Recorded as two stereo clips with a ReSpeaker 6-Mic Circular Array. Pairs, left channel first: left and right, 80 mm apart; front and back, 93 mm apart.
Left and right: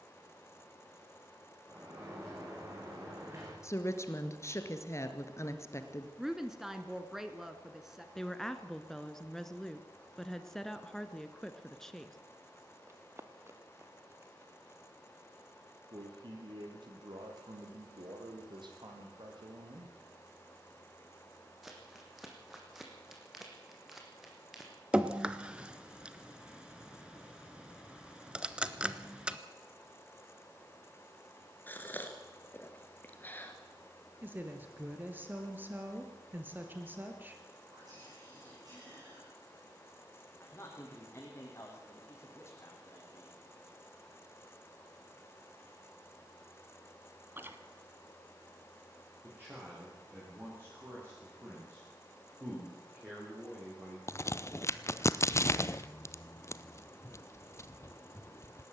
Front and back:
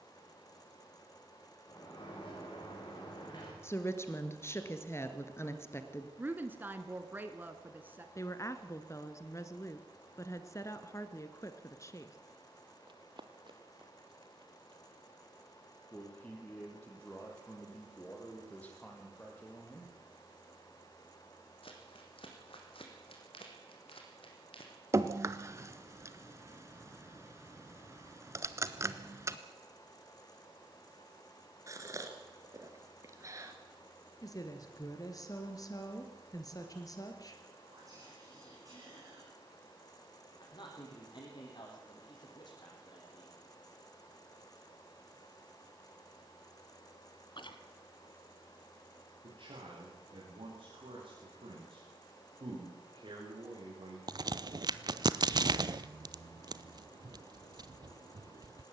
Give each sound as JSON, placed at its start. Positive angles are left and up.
{"t": 1.7, "sound": "a sliding door", "azimuth_deg": -35, "distance_m": 6.0}
{"t": 3.6, "sound": "a woman speaking", "azimuth_deg": 50, "distance_m": 1.9}
{"t": 6.2, "sound": "a woman speaking", "azimuth_deg": -170, "distance_m": 1.2}
{"t": 8.2, "sound": "a woman speaking", "azimuth_deg": 10, "distance_m": 1.3}
{"t": 12.9, "sound": "running footsteps", "azimuth_deg": -145, "distance_m": 1.6}
{"t": 15.9, "sound": "a man speaking", "azimuth_deg": -70, "distance_m": 4.5}
{"t": 21.6, "sound": "crumpling", "azimuth_deg": -5, "distance_m": 3.0}
{"t": 24.9, "sound": "dripping", "azimuth_deg": -160, "distance_m": 0.9}
{"t": 31.7, "sound": "a gasp", "azimuth_deg": 145, "distance_m": 2.0}
{"t": 34.2, "sound": "a woman speaking", "azimuth_deg": -30, "distance_m": 2.5}
{"t": 37.7, "sound": "whispering", "azimuth_deg": -130, "distance_m": 9.0}
{"t": 40.4, "sound": "a man speaking", "azimuth_deg": 35, "distance_m": 6.0}
{"t": 47.4, "sound": "chewing", "azimuth_deg": -25, "distance_m": 1.2}
{"t": 49.2, "sound": "a man speaking", "azimuth_deg": -160, "distance_m": 7.0}
{"t": 54.1, "sound": "a crack", "azimuth_deg": 145, "distance_m": 0.5}